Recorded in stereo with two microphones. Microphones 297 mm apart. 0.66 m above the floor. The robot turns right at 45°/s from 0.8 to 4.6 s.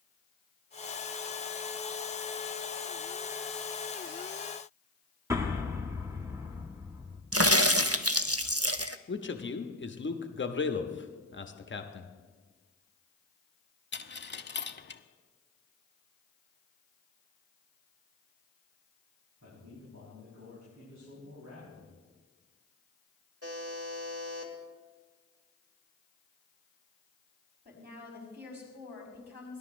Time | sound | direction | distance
5.3 | an explosion | 10° right (ahead or behind) | 1.2 m
7.3 | a crack | 50° right (ahead or behind) | 0.5 m
9.1 | a man speaking | 40° left (ahead or behind) | 0.8 m
13.9 | a dropped coin | 35° left (ahead or behind) | 0.6 m
19.4 | a man speaking | 60° right (ahead or behind) | 4.5 m
23.4 | a buzzer | 50° right (ahead or behind) | 1.8 m
27.6 | a woman speaking | 35° right (ahead or behind) | 4.5 m